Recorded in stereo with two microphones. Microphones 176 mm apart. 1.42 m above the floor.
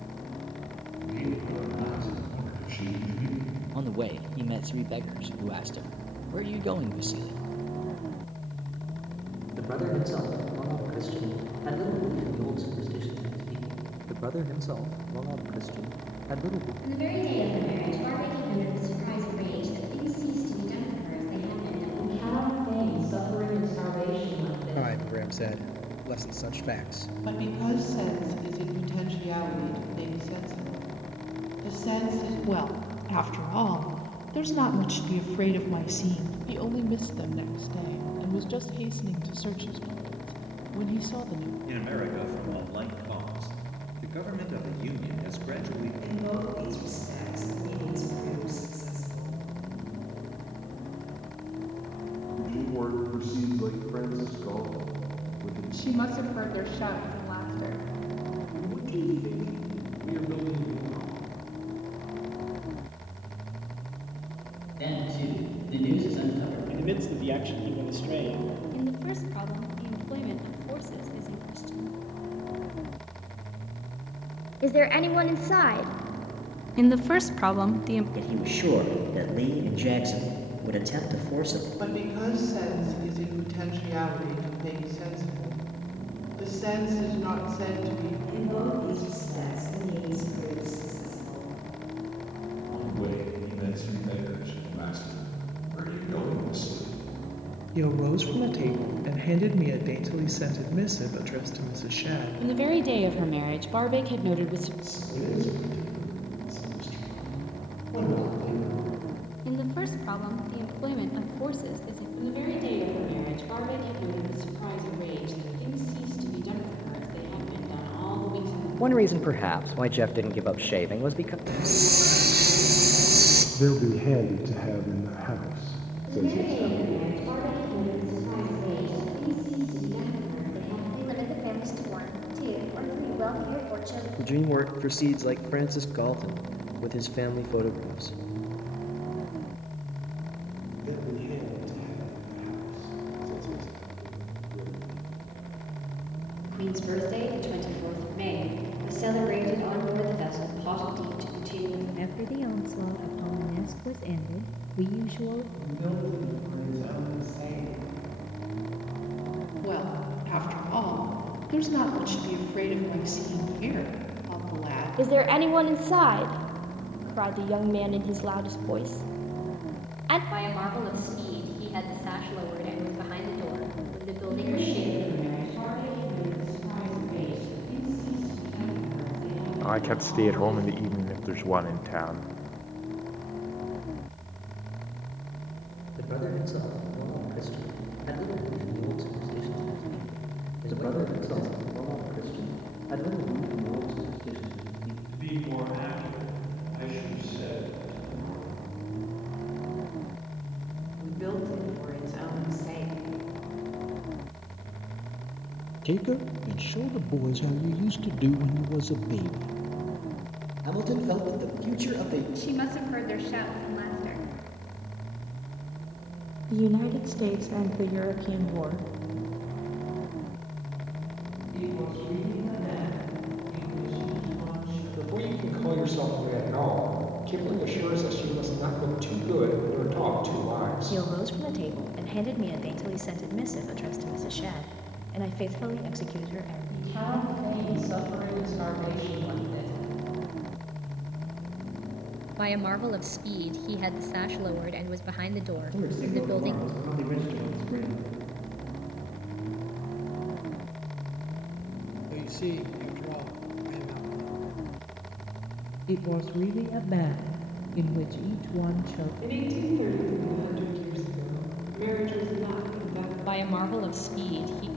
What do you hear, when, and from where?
1.0 s a man speaking: 75° left (ahead or behind), 6.5 m; by 3.5 s 55° left (ahead or behind), 7.5 m
3.7 s a man speaking: 35° right (ahead or behind), 0.6 m
9.6 s a man speaking: 5° right (ahead or behind), 4.5 m
14.1 s a man speaking: 20° right (ahead or behind), 0.8 m
16.8 s a woman speaking: 70° left (ahead or behind), 9 m
22.0 s a woman speaking: 5° left (ahead or behind), 5.5 m
24.8 s a man speaking: 65° left (ahead or behind), 0.8 m
27.2 s a woman speaking: 35° left (ahead or behind), 3 m
32.5 s a woman speaking: 40° left (ahead or behind), 1.6 m
36.5 s a woman speaking: 30° left (ahead or behind), 1.1 m
41.7 s a man speaking: 85° right, 2.5 m
46.0 s a woman speaking: 85° right, 6.5 m
52.4 s a man speaking: 15° left (ahead or behind), 2.5 m
55.7 s a woman speaking: 25° left (ahead or behind), 3 m
58.6 s a man speaking: 15° left (ahead or behind), 4.5 m
64.8 s a man speaking: 75° left (ahead or behind), 7.5 m
66.7 s a man speaking: 55° right (ahead or behind), 2.5 m
68.7 s a woman speaking: 40° left (ahead or behind), 1.5 m
74.6 s a woman speaking: 70° left (ahead or behind), 0.8 m
76.8 s a woman speaking: centre (ahead or behind), 0.7 m
78.2 s a man speaking: 80° right, 2.5 m
81.8 s a woman speaking: 20° right (ahead or behind), 4.5 m
88.3 s a woman speaking: 35° right (ahead or behind), 9.5 m
92.7 s a man speaking: 25° left (ahead or behind), 7.5 m
97.8 s a woman speaking: 75° right (ahead or behind), 1.5 m
102.4 s a woman speaking: 35° right (ahead or behind), 1.0 m
104.8 s a man speaking: 40° left (ahead or behind), 8 m
109.5 s a woman speaking: 30° left (ahead or behind), 1.5 m
112.2 s a woman speaking: 30° left (ahead or behind), 4.5 m
118.8 s a man speaking: 10° left (ahead or behind), 0.7 m
121.5 s a hiss: 70° right (ahead or behind), 1.1 m
123.5 s a man speaking: 10° left (ahead or behind), 1.2 m
126.1 s a woman speaking: 40° right (ahead or behind), 4.5 m
130.9 s a woman speaking: 25° right (ahead or behind), 4 m
134.2 s a man speaking: 70° left (ahead or behind), 0.8 m
140.8 s a man speaking: 45° right (ahead or behind), 4 m
146.4 s a woman speaking: 50° right (ahead or behind), 4 m
152.0 s a woman speaking: 50° left (ahead or behind), 0.7 m
155.5 s a woman speaking: 35° right (ahead or behind), 6.5 m
159.6 s a woman speaking: 55° left (ahead or behind), 3 m
165.0 s a woman speaking: 35° right (ahead or behind), 0.9 m
170.3 s a woman speaking: 10° right (ahead or behind), 3.5 m
174.2 s a woman speaking: 25° left (ahead or behind), 9 m
179.6 s a man speaking: 10° left (ahead or behind), 0.6 m
186.0 s a man speaking: 80° left, 4 m
190.7 s a man speaking: 10° left (ahead or behind), 2 m
195.1 s a man speaking: 65° right (ahead or behind), 8 m
201.0 s a woman speaking: centre (ahead or behind), 6 m
205.8 s a man speaking: 35° left (ahead or behind), 0.6 m
210.7 s a man speaking: 65° right (ahead or behind), 2.5 m
212.3 s a woman speaking: 85° left, 3 m
216.5 s a woman speaking: 25° right (ahead or behind), 1.4 m
221.5 s a woman speaking: centre (ahead or behind), 9.5 m
225.0 s a man speaking: 40° right (ahead or behind), 5.5 m
230.9 s a woman speaking: 5° left (ahead or behind), 2.0 m
236.7 s a woman speaking: 20° right (ahead or behind), 7 m
242.4 s a woman speaking: 75° right (ahead or behind), 0.5 m
245.6 s a man speaking: 55° right (ahead or behind), 2.5 m
252.1 s a man speaking: 60° left (ahead or behind), 1.3 m
255.9 s a woman speaking: 65° left (ahead or behind), 0.7 m
259.2 s a woman speaking: 40° right (ahead or behind), 5 m
263.2 s a woman speaking: 40° left (ahead or behind), 1.1 m